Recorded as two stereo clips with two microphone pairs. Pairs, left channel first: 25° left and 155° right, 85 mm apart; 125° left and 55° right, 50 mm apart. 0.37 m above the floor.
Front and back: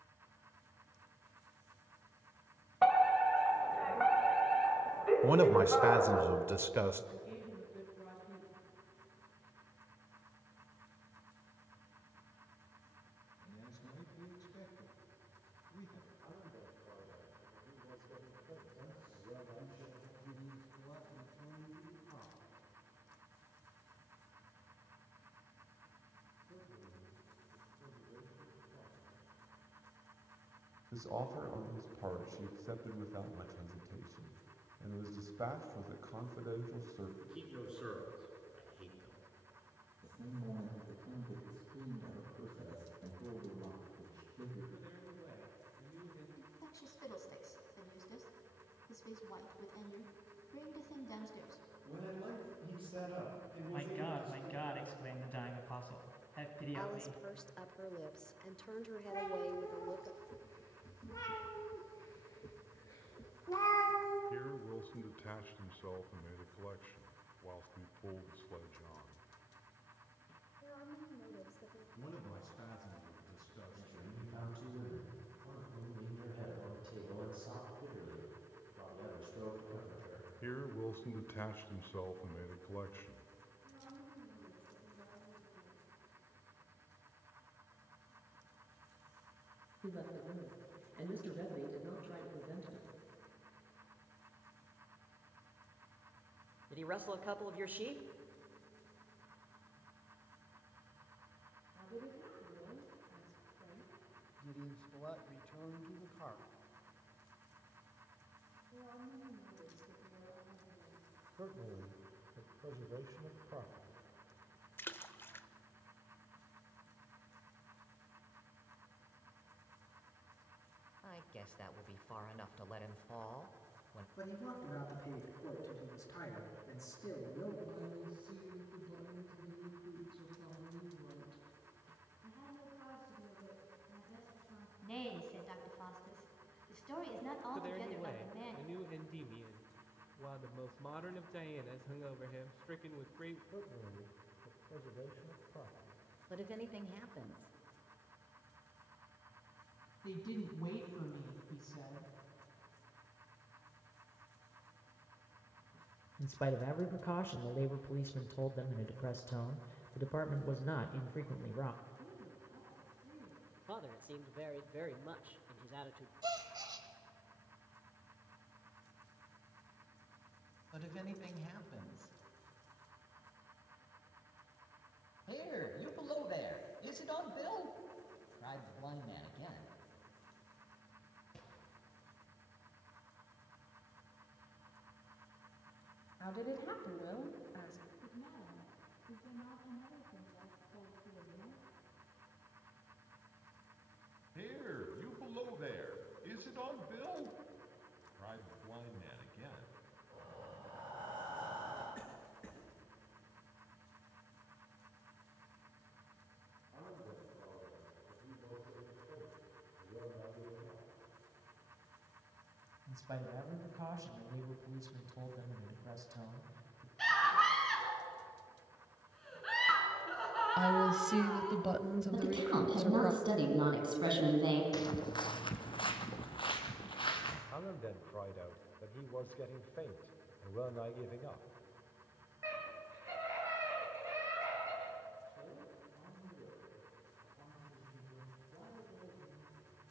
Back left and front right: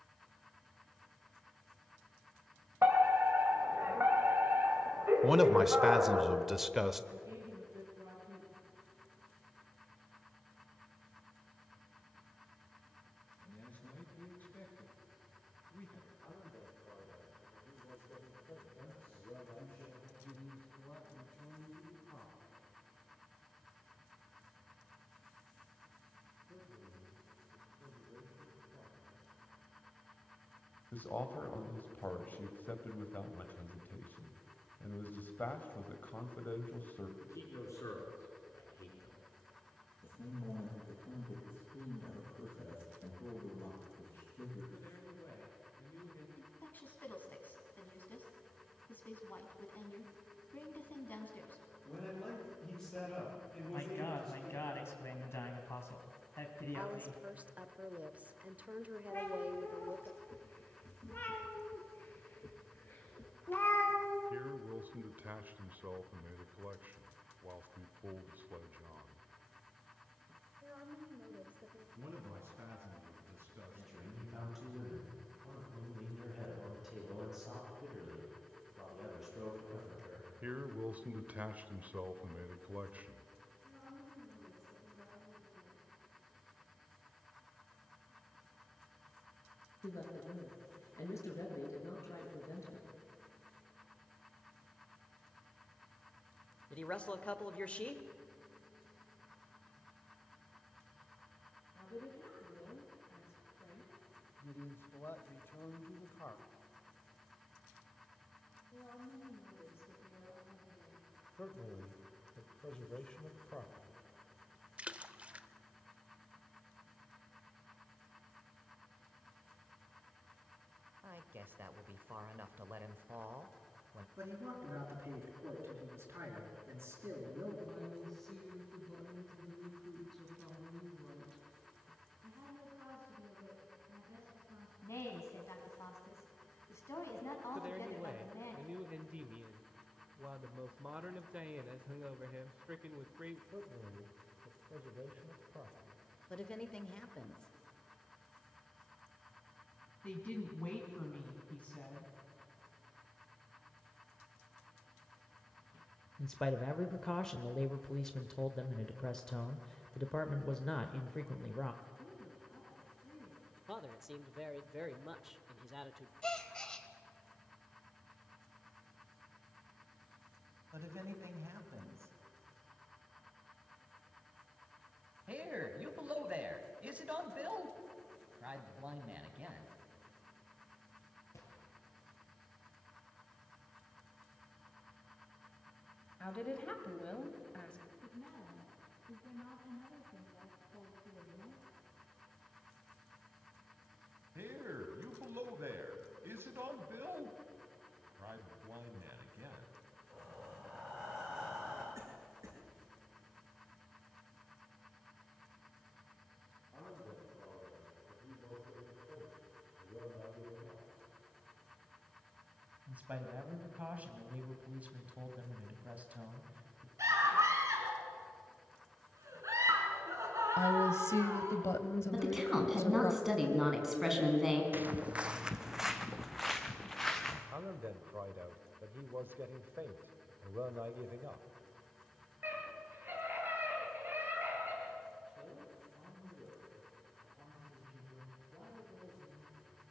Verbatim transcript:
One of my spasms of disgust. And as might be expected, we have conduct projects to review what's getting close. Well, you shall have your needs to us and join you up. This offer on his part she accepted without much hesitation, and was dispatched with a confidential service. Keep no servants. I hate them. The same moment that the convict screamed out of protest and hurled a rock which triggered. Captious fiddlesticks, said Eustace, his face white with anger. Bring the thing downstairs. When at length he sat up, it was My God, my God, exclaimed the dying apostle. Have pity on me. Alice pursed up her lips and turned her head away with a look of... Here Wilson detached himself and made a collection, whilst we pulled the sledge on. There are many motives that they... One of my spasms of disgust. Entering, we found two women, one of whom leaned her head on the table and sobbed bitterly, while the other strove to comfort her. Here Wilson detached himself and made a collection. There are many motives that we are able to... He left the room, and Mister Bentley did not try to prevent him. Did he rustle a couple of your sheep? How did it happen, then? Asked Frank. Gideon Spilett returned to the cart. There are many motives that we are unaware. Certainly, the preservation of property. I guess that will be far enough to let him fall. When but he walked around the paved court till he was tired, and still no... I see the vines bearing fruits are following right. I have no cause to be alert. My best chance... Nay, said Doctor Faustus. The story is not altogether about the man... a new Endymion, while the most modern of Dianas hung over him, stricken with great... Certainly, the preservation of property. But if anything happens... They didn't wait for me, he said. In spite of every precaution the labor policeman told them in a depressed tone, the department was not infrequently wrong. Father, it seemed, varied very much in his attitude. But if anything happens... Here, you below there! Is it on Bill? Cried the blind man again. How did it happen, Will? Asked. But madam, is there not another princess called Florina? Here, you below there! Is it on Bill? Cried the blind man again. In spite of every precaution the labor policeman told them in a depressed tone. I will see that the buttons of but the, the Count had not studied non-expression in vain. Alan then cried out that he was getting faint and well nigh giving up.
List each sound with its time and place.
2.8 s a fire alarm: 65° right, 3.5 m
5.2 s a man speaking: 140° right, 0.9 m
7.1 s a woman speaking: 70° right, 7 m
13.4 s a man speaking: 70° left, 5.5 m
16.2 s a man speaking: 165° left, 5.5 m
18.7 s a man speaking: straight behind, 7 m
20.2 s a man speaking: 65° left, 4.5 m
26.5 s a man speaking: 110° right, 5.5 m
30.9 s a man speaking: 170° left, 2 m
37.2 s a man speaking: 125° left, 5.5 m
40.0 s a man speaking: 165° left, 9.5 m
44.7 s a man speaking: 160° left, 6 m
46.4 s a woman speaking: 70° left, 3.5 m
51.9 s a man speaking: 160° right, 8.5 m
53.7 s a man speaking: 95° left, 3.5 m
56.7 s a woman speaking: 45° right, 1.1 m
59.1 s a cat meowing: 75° left, 3 m
64.3 s a man speaking: 30° right, 1.0 m
70.6 s a woman speaking: 5° right, 1.1 m
72.0 s a man speaking: 25° right, 3.5 m
73.7 s a man speaking: 140° right, 9 m
80.4 s a man speaking: 20° right, 1.3 m
83.6 s a woman speaking: 150° right, 6 m
89.8 s a woman speaking: 140° left, 5.5 m
96.7 s a man speaking: 160° left, 1.2 m
101.8 s a woman speaking: 155° left, 7.5 m
104.4 s a man speaking: 100° left, 1.4 m
108.7 s a woman speaking: 165° left, 9.5 m
111.4 s a man speaking: 170° right, 1.7 m
114.8 s a splash: 15° right, 0.7 m
121.0 s a man speaking: 45° right, 1.2 m
124.2 s a man speaking: 25° right, 5 m
127.7 s a woman speaking: 155° right, 4.5 m
132.2 s a woman speaking: 95° right, 5 m
134.8 s a woman speaking: 105° left, 3.5 m
137.6 s a man speaking: 45° right, 0.8 m
143.5 s a man speaking: 10° right, 1.4 m
146.3 s a woman speaking: 165° left, 0.9 m
150.0 s a woman speaking: 65° left, 3 m
156.2 s a man speaking: 60° left, 0.9 m
161.8 s a woman speaking: straight behind, 4.5 m
163.7 s a man speaking: 135° right, 0.8 m
166.2 s a gasp: 165° right, 1.5 m
170.7 s a woman speaking: 70° right, 2.5 m
175.3 s a man speaking: 5° left, 2 m
181.3 s a gunshot: 110° left, 4.5 m
186.2 s a woman speaking: 60° left, 2.5 m
188.0 s a woman speaking: 35° left, 4 m
194.3 s a man speaking: 90° right, 2 m
200.1 s breathing: 135° right, 7.5 m
201.9 s a cough: 50° right, 7 m
206.7 s a man speaking: 160° right, 7.5 m
212.9 s a man speaking: 115° right, 2.5 m
217.0 s a scream: 60° right, 4.5 m
220.6 s a woman speaking: 120° left, 1.5 m
222.1 s a woman speaking: 140° right, 4 m
224.7 s footsteps: 10° right, 0.8 m; by 227.4 s 45° left, 2.5 m
227.5 s a man speaking: 35° right, 1.1 m
232.4 s a scream: 100° right, 8.5 m
235.3 s a man speaking: 130° right, 7.5 m